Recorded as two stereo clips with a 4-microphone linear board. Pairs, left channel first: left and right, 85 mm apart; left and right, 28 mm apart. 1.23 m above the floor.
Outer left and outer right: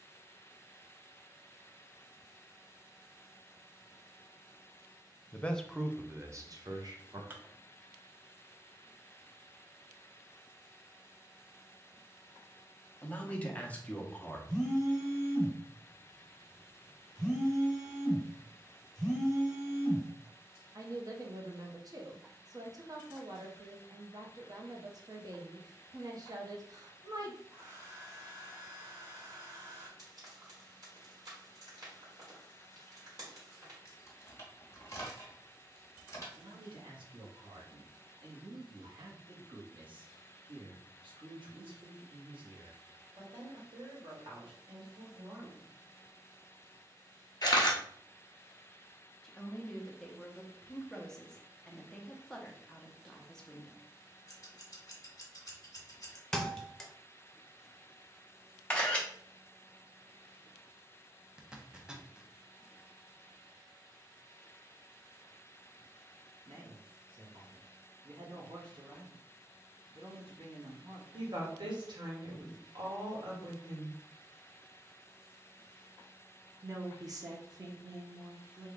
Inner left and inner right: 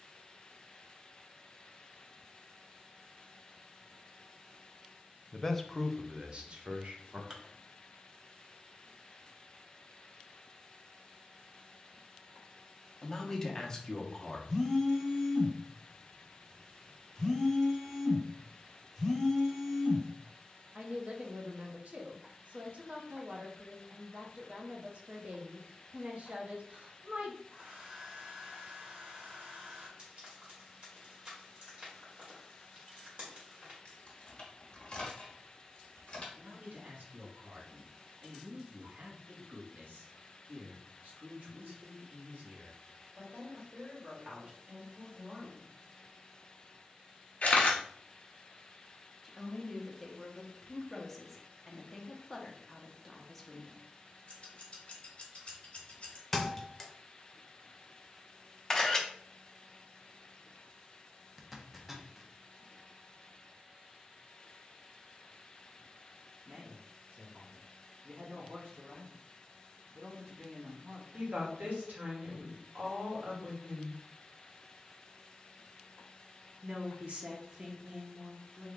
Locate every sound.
5.3 s a man speaking: 25° left (ahead or behind), 0.5 m; by 7.2 s 60° right (ahead or behind), 1.0 m
7.3 s dishes clattering: 25° right (ahead or behind), 0.6 m
13.0 s a man speaking: 15° left (ahead or behind), 0.7 m
14.5 s a phone buzzing: centre (ahead or behind), 1.7 m
20.8 s a woman speaking: 50° right (ahead or behind), 0.7 m
27.5 s a hair dryer: 40° right (ahead or behind), 1.2 m
30.0 s frying: 50° right (ahead or behind), 1.8 m
33.9 s keys jangling: 35° left (ahead or behind), 1.1 m
36.4 s a man speaking: 80° right, 1.1 m
43.2 s a woman speaking: 80° right, 1.6 m
47.4 s a camera shutter: 50° left (ahead or behind), 1.1 m
49.2 s a woman speaking: 5° left (ahead or behind), 0.7 m
54.3 s scissors: 45° left (ahead or behind), 0.9 m
56.3 s a thud: 10° left (ahead or behind), 0.6 m
58.7 s a camera shutter: 15° left (ahead or behind), 0.8 m
61.4 s a zipper: 10° right (ahead or behind), 0.5 m
66.5 s a man speaking: 80° right, 1.9 m
71.1 s a woman speaking: 60° right (ahead or behind), 1.2 m
76.6 s a woman speaking: 50° right (ahead or behind), 0.7 m